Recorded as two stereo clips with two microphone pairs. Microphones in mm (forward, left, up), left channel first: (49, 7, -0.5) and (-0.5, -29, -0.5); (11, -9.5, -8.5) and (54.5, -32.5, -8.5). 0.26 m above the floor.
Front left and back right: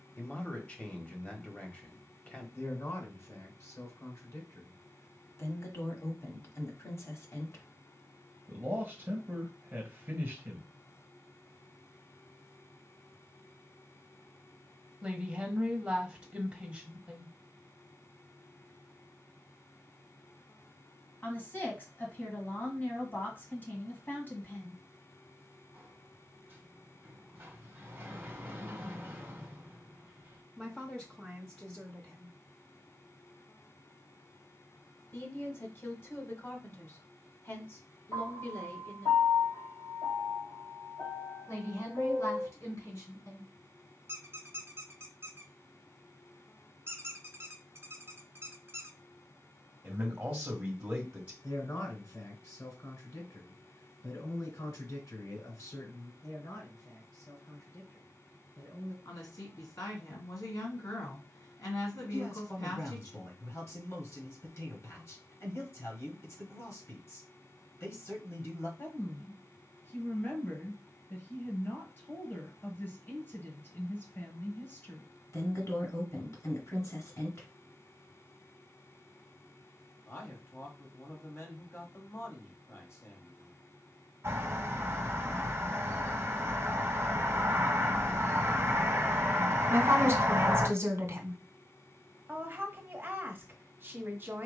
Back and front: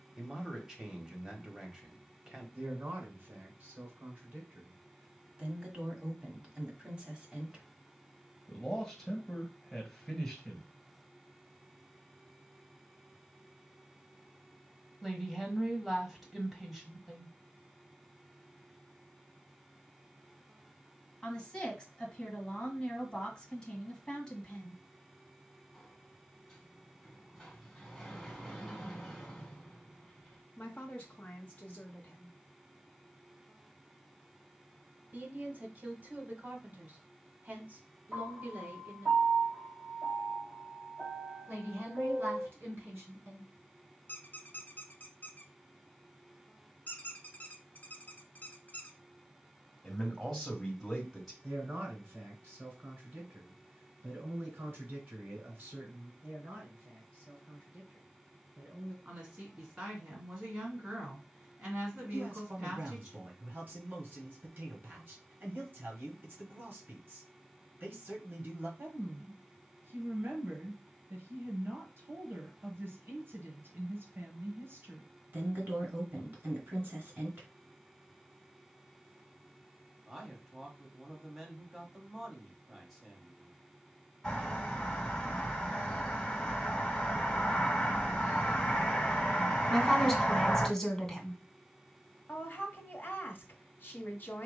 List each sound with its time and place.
0.2 s a man speaking: 25° left, 1.0 m
2.5 s a man speaking: 15° left, 1.7 m
5.4 s a woman speaking: 30° left, 1.3 m
8.5 s a man speaking: 130° right, 1.8 m
15.0 s a woman speaking: 105° right, 1.2 m
21.2 s a woman speaking: 85° left, 1.5 m
25.7 s a sliding door: 130° right, 1.6 m
30.6 s a woman speaking: 115° left, 1.0 m
35.1 s a woman speaking: 10° left, 1.3 m
38.1 s a piano: 20° left, 3 m
41.5 s a woman speaking: 10° left, 3.5 m
44.1 s a squeak: 175° right, 0.7 m
49.8 s a man speaking: 120° right, 1.4 m
51.4 s a man speaking: 20° left, 2.5 m
56.2 s a man speaking: 20° left, 3 m
59.0 s a woman speaking: 40° left, 2.5 m
62.1 s a man speaking: 10° left, 2.5 m
68.8 s a woman speaking: 10° right, 2 m
75.3 s a woman speaking: 10° left, 2.0 m
80.0 s a man speaking: 60° left, 1.3 m
84.2 s a bird: 145° right, 1.6 m
89.7 s a woman speaking: 135° right, 1.3 m
92.3 s a woman speaking: 175° left, 1.3 m